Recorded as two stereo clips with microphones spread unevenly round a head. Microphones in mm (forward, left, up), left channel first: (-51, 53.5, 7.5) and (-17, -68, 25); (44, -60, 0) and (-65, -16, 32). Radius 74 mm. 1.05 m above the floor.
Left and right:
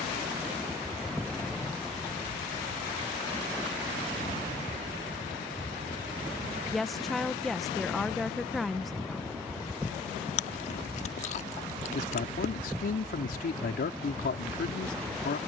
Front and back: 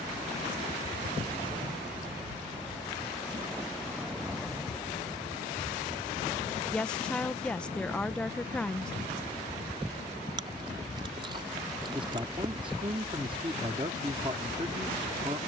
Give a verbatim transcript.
Yes, child, yes, there are darker crimes. This platform is screened from the street by dark viewport curtains or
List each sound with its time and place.
6.7 s a woman speaking: 30° left
10.4 s chewing: 125° left
11.9 s a man speaking: 95° left